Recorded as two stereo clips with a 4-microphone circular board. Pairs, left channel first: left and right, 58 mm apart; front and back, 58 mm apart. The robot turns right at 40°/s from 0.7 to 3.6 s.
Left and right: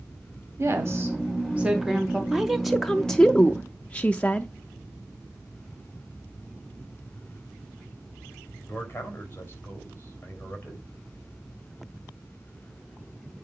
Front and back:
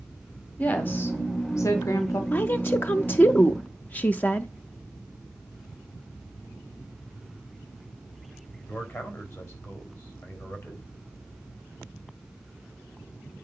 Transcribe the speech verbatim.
"Yes," said Grandpa. "Why didn't you come too?" she said. Your counters, I suppose, I interrupted.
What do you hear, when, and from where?
0.6 s a woman speaking: 60° right, 1.5 m; by 2.2 s straight ahead, 1.5 m
2.3 s a woman speaking: 10° right, 0.5 m; by 4.5 s 40° left, 0.5 m
8.7 s a man speaking: 35° left, 3.5 m